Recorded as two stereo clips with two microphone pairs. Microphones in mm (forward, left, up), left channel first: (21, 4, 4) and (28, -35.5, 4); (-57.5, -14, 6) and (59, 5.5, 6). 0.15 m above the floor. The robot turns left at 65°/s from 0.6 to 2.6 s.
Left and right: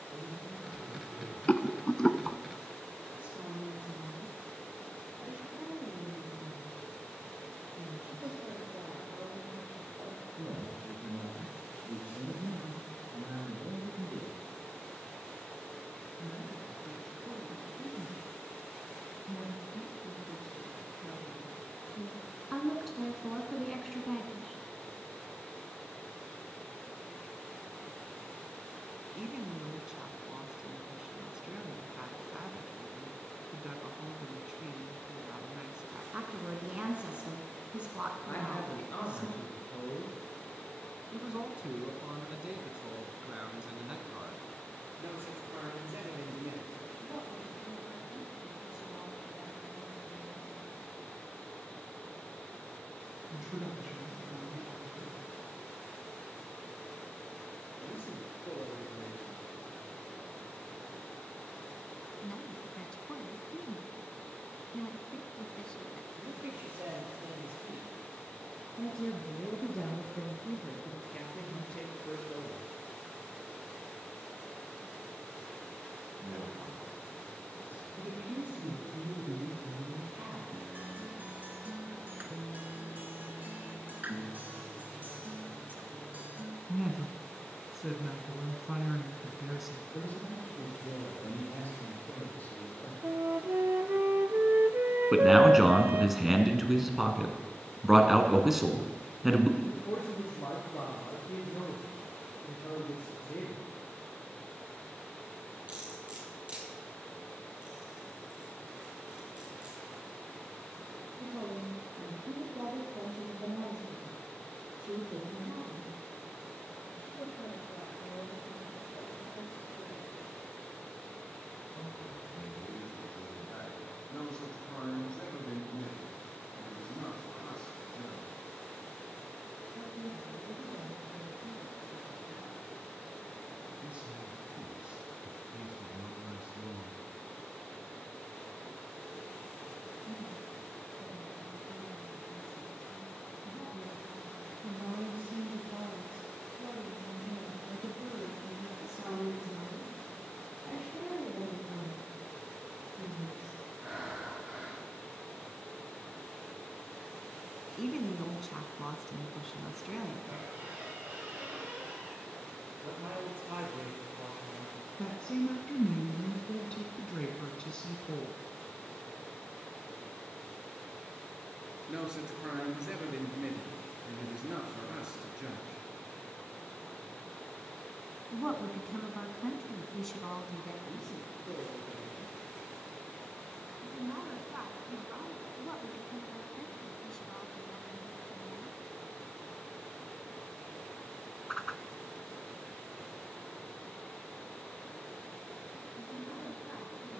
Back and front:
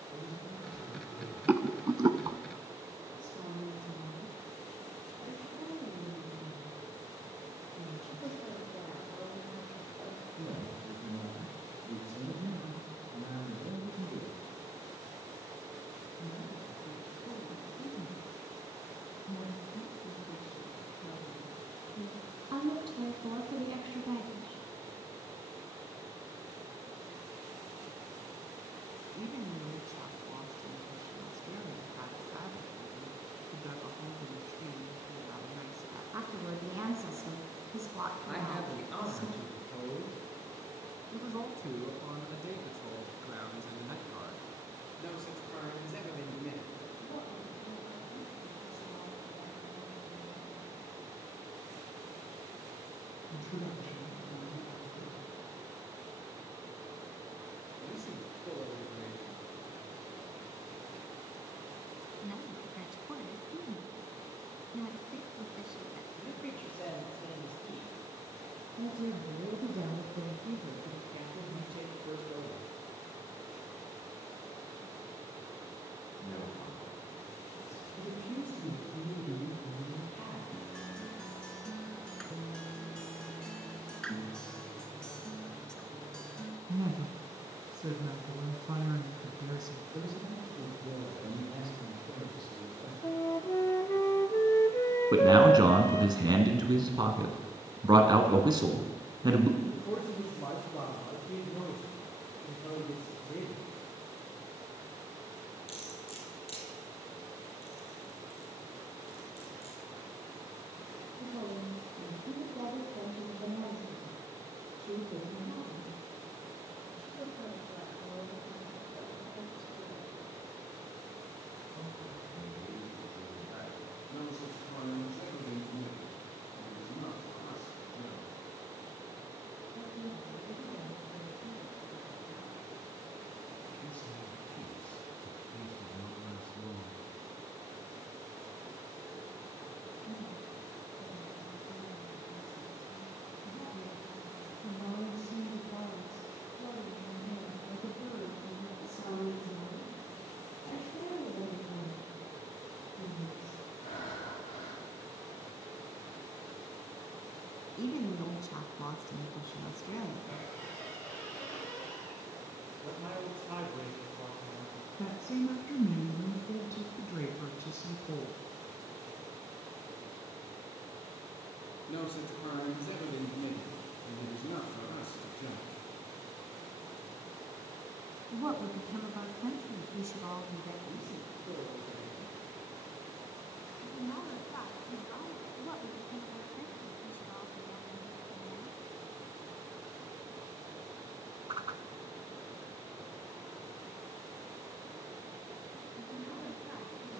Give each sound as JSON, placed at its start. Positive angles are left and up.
{"t": 0.1, "sound": "a man speaking", "azimuth_deg": -75, "distance_m": 8.5}
{"t": 1.5, "sound": "a rattle", "azimuth_deg": 75, "distance_m": 0.6}
{"t": 3.1, "sound": "a woman speaking", "azimuth_deg": -45, "distance_m": 5.5}
{"t": 8.0, "sound": "a woman speaking", "azimuth_deg": -85, "distance_m": 4.0}
{"t": 10.3, "sound": "a man speaking", "azimuth_deg": -45, "distance_m": 7.0}
{"t": 16.2, "sound": "a woman speaking", "azimuth_deg": 170, "distance_m": 2.0}
{"t": 22.5, "sound": "a woman speaking", "azimuth_deg": 15, "distance_m": 1.3}
{"t": 29.1, "sound": "a woman speaking", "azimuth_deg": -25, "distance_m": 1.3}
{"t": 36.1, "sound": "a woman speaking", "azimuth_deg": -40, "distance_m": 1.4}
{"t": 38.3, "sound": "a man speaking", "azimuth_deg": 100, "distance_m": 3.0}
{"t": 41.1, "sound": "a man speaking", "azimuth_deg": -40, "distance_m": 1.2}
{"t": 45.0, "sound": "a man speaking", "azimuth_deg": -85, "distance_m": 3.0}
{"t": 47.0, "sound": "a woman speaking", "azimuth_deg": -145, "distance_m": 7.0}
{"t": 53.3, "sound": "a man speaking", "azimuth_deg": -155, "distance_m": 7.0}
{"t": 57.8, "sound": "a man speaking", "azimuth_deg": 100, "distance_m": 3.5}
{"t": 62.2, "sound": "a woman speaking", "azimuth_deg": 85, "distance_m": 1.1}
{"t": 66.2, "sound": "a man speaking", "azimuth_deg": -95, "distance_m": 4.0}
{"t": 68.8, "sound": "a woman speaking", "azimuth_deg": 35, "distance_m": 1.9}
{"t": 71.1, "sound": "a man speaking", "azimuth_deg": 45, "distance_m": 2.5}
{"t": 76.2, "sound": "a man speaking", "azimuth_deg": -105, "distance_m": 7.0}
{"t": 78.0, "sound": "a woman speaking", "azimuth_deg": -100, "distance_m": 5.0}
{"t": 80.5, "sound": "a guitar", "azimuth_deg": -90, "distance_m": 1.2}
{"t": 86.7, "sound": "a woman speaking", "azimuth_deg": 0, "distance_m": 1.3}
{"t": 89.9, "sound": "a man speaking", "azimuth_deg": 65, "distance_m": 5.5}
{"t": 93.0, "sound": "a flute", "azimuth_deg": -105, "distance_m": 0.6}
{"t": 95.1, "sound": "a man speaking", "azimuth_deg": 0, "distance_m": 1.8}
{"t": 99.6, "sound": "a man speaking", "azimuth_deg": 125, "distance_m": 3.0}
{"t": 105.7, "sound": "cutlery clinking", "azimuth_deg": -135, "distance_m": 3.0}
{"t": 111.2, "sound": "a woman speaking", "azimuth_deg": -45, "distance_m": 4.0}
{"t": 117.0, "sound": "a woman speaking", "azimuth_deg": 105, "distance_m": 6.0}
{"t": 121.7, "sound": "a man speaking", "azimuth_deg": 55, "distance_m": 5.5}
{"t": 124.1, "sound": "a man speaking", "azimuth_deg": 165, "distance_m": 5.0}
{"t": 129.7, "sound": "a woman speaking", "azimuth_deg": -65, "distance_m": 5.0}
{"t": 133.8, "sound": "a man speaking", "azimuth_deg": -100, "distance_m": 1.8}
{"t": 140.1, "sound": "a woman speaking", "azimuth_deg": 155, "distance_m": 1.9}
{"t": 144.6, "sound": "a woman speaking", "azimuth_deg": -110, "distance_m": 3.5}
{"t": 148.8, "sound": "a woman speaking", "azimuth_deg": -145, "distance_m": 5.0}
{"t": 153.8, "sound": "breathing", "azimuth_deg": -150, "distance_m": 4.5}
{"t": 157.8, "sound": "a woman speaking", "azimuth_deg": 180, "distance_m": 1.2}
{"t": 160.3, "sound": "a squeak", "azimuth_deg": -100, "distance_m": 4.0}
{"t": 162.8, "sound": "a man speaking", "azimuth_deg": -65, "distance_m": 5.0}
{"t": 165.0, "sound": "a woman speaking", "azimuth_deg": 145, "distance_m": 1.2}
{"t": 171.9, "sound": "a man speaking", "azimuth_deg": -145, "distance_m": 2.5}
{"t": 178.3, "sound": "a woman speaking", "azimuth_deg": 25, "distance_m": 1.3}
{"t": 180.8, "sound": "a man speaking", "azimuth_deg": 30, "distance_m": 2.0}
{"t": 183.8, "sound": "a woman speaking", "azimuth_deg": -130, "distance_m": 1.6}
{"t": 185.6, "sound": "a woman speaking", "azimuth_deg": 145, "distance_m": 1.2}
{"t": 191.5, "sound": "a whoosh", "azimuth_deg": 25, "distance_m": 0.5}
{"t": 195.9, "sound": "a woman speaking", "azimuth_deg": 100, "distance_m": 3.5}